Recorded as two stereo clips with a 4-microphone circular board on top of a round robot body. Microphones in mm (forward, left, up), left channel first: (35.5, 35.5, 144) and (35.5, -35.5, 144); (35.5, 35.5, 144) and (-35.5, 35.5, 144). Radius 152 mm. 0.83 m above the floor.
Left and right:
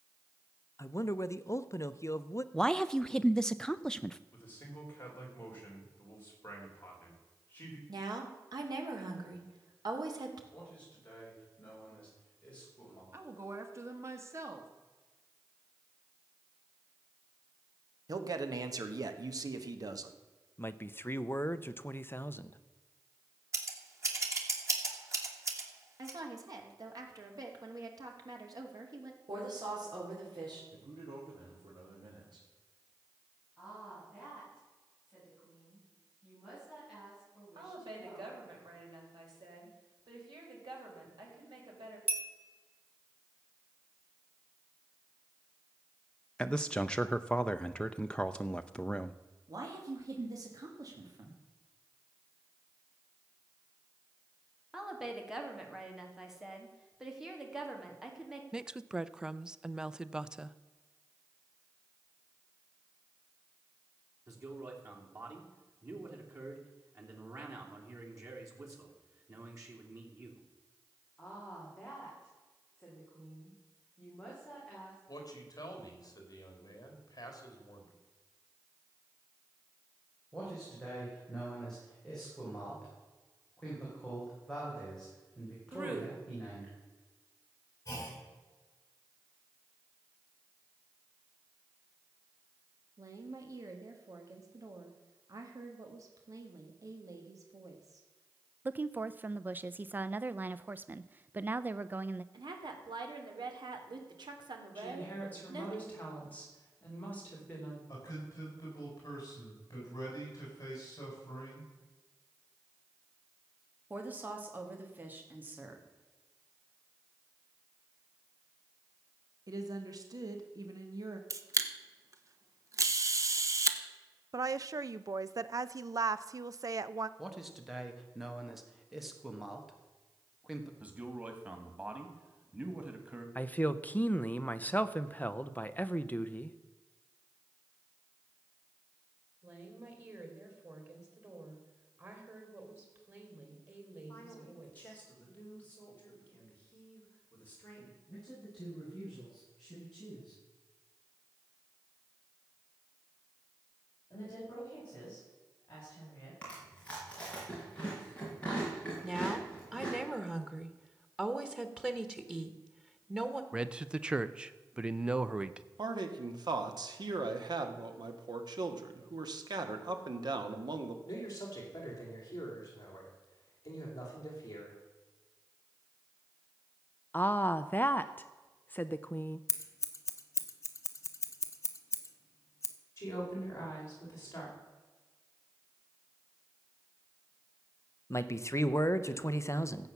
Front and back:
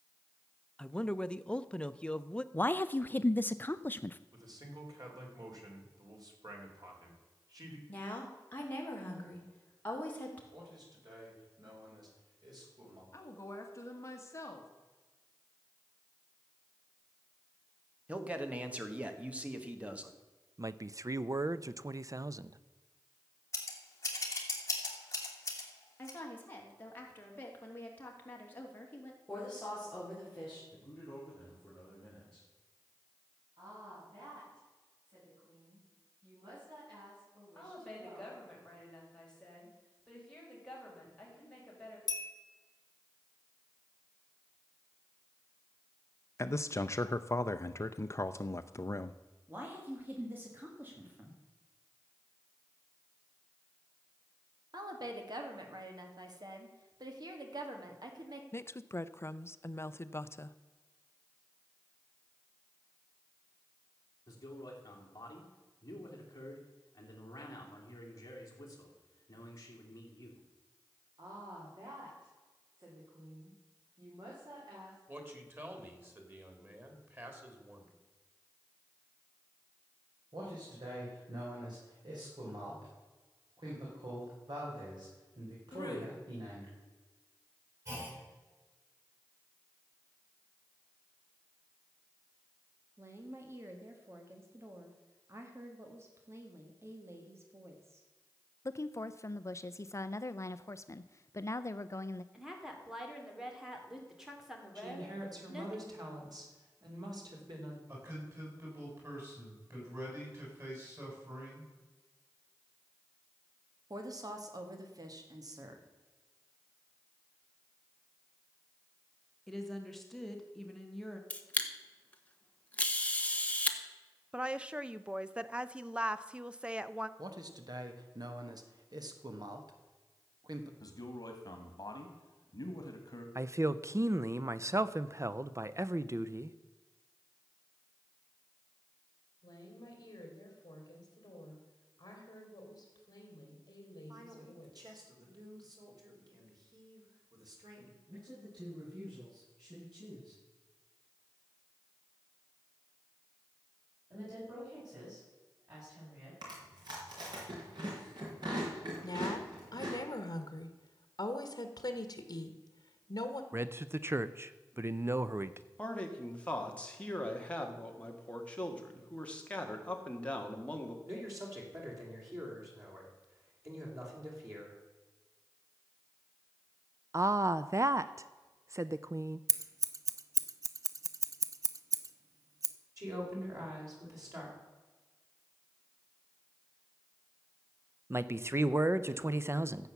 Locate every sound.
0.8 s a man speaking: 70° left, 0.8 m
2.5 s a man speaking: 20° left, 0.6 m
4.3 s a man speaking: 155° left, 3.5 m
7.9 s a woman speaking: 65° right, 2.5 m
10.5 s a man speaking: 165° left, 6 m
13.1 s a woman speaking: 45° right, 2 m
18.1 s a man speaking: 110° right, 1.4 m
20.6 s a man speaking: 145° left, 0.6 m
23.5 s scissors: 45° right, 2.5 m
26.0 s a woman speaking: 65° right, 2.5 m
29.3 s a woman speaking: 90° right, 3.5 m
30.7 s a man speaking: 90° right, 3.5 m
33.6 s a woman speaking: straight behind, 7 m
37.5 s a woman speaking: 80° right, 4.5 m
42.1 s a bell: 30° right, 2.5 m
46.4 s a man speaking: 20° left, 0.7 m
49.5 s a man speaking: 120° right, 1.9 m
54.7 s a woman speaking: 170° right, 2 m
58.5 s a woman speaking: 15° right, 0.7 m
64.3 s a man speaking: 45° right, 3 m
71.2 s a woman speaking: 170° left, 3.5 m
75.1 s a man speaking: 125° left, 3 m
80.3 s a man speaking: 175° left, 3.5 m
85.7 s a woman speaking: 40° right, 3 m
87.8 s a clunk: 140° left, 8 m
93.0 s a woman speaking: 130° right, 1.5 m
98.7 s a woman speaking: 30° right, 0.6 m
102.3 s a woman speaking: 95° right, 2.5 m
104.8 s a woman speaking: 160° left, 4 m
107.9 s a man speaking: 140° left, 7.5 m
113.9 s a woman speaking: 155° right, 1.6 m
119.5 s a woman speaking: 85° right, 1.6 m
121.3 s a camera shutter: 65° right, 1.3 m
124.3 s a woman speaking: 110° right, 0.7 m
127.2 s a man speaking: 175° right, 1.4 m
130.8 s a man speaking: 20° right, 2 m
133.3 s a man speaking: 150° left, 0.8 m
139.4 s a woman speaking: 40° right, 3.5 m
144.1 s a man speaking: 160° left, 4.5 m
148.1 s a man speaking: 175° left, 8.5 m
154.1 s a woman speaking: 150° left, 8 m
156.4 s chewing: 165° left, 3.5 m
159.0 s a woman speaking: 10° right, 1.5 m
163.5 s a man speaking: 155° right, 0.7 m
165.8 s a man speaking: 75° right, 1.6 m
171.1 s a man speaking: 140° left, 3.5 m
177.1 s a woman speaking: 150° left, 0.5 m
179.5 s scissors: 140° left, 0.7 m
183.0 s a woman speaking: 145° left, 5 m
188.1 s a man speaking: 130° left, 0.7 m